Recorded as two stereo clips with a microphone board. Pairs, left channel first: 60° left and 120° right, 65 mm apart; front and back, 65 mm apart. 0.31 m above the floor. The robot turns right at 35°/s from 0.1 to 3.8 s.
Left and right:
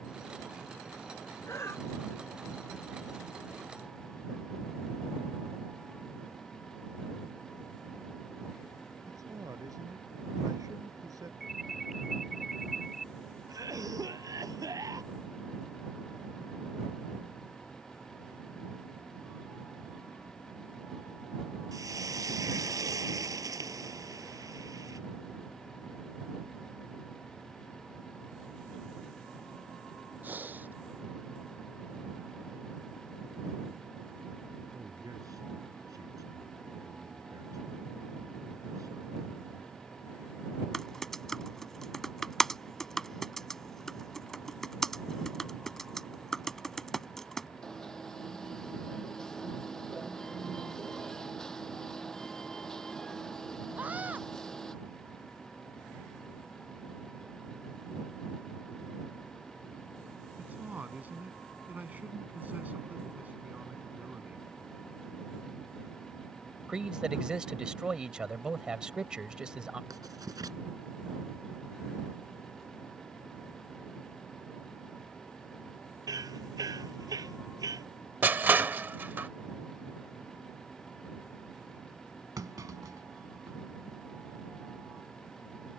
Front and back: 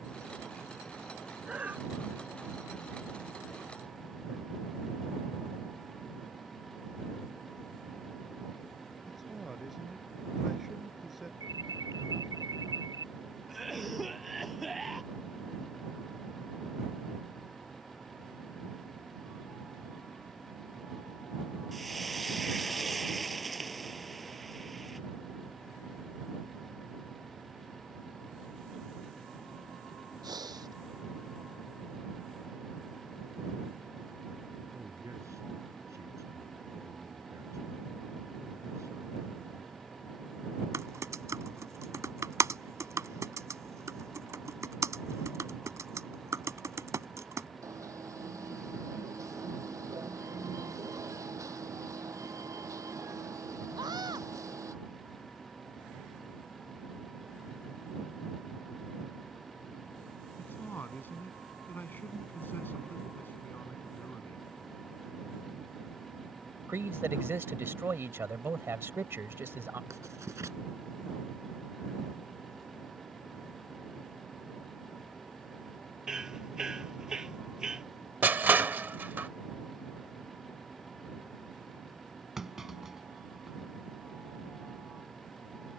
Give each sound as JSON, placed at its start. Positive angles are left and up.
{"t": 1.4, "sound": "breathing", "azimuth_deg": 105}
{"t": 9.1, "sound": "a man speaking", "azimuth_deg": -90}
{"t": 11.4, "sound": "an alarm", "azimuth_deg": 155}
{"t": 13.5, "sound": "a cough", "azimuth_deg": -90}
{"t": 21.7, "sound": "frying", "azimuth_deg": -90}
{"t": 30.2, "sound": "breathing", "azimuth_deg": 175}
{"t": 34.7, "sound": "a man speaking", "azimuth_deg": -140}
{"t": 40.7, "sound": "typing on a keyboard", "azimuth_deg": 145}
{"t": 47.6, "sound": "an alarm", "azimuth_deg": 145}
{"t": 53.8, "sound": "a scream", "azimuth_deg": 175}
{"t": 60.4, "sound": "a man speaking", "azimuth_deg": -55}
{"t": 66.7, "sound": "a man speaking", "azimuth_deg": 170}
{"t": 69.9, "sound": "writing", "azimuth_deg": -140}
{"t": 76.1, "sound": "hammering", "azimuth_deg": -100}
{"t": 78.2, "sound": "crushing", "azimuth_deg": -150}
{"t": 82.4, "sound": "a clunk", "azimuth_deg": -95}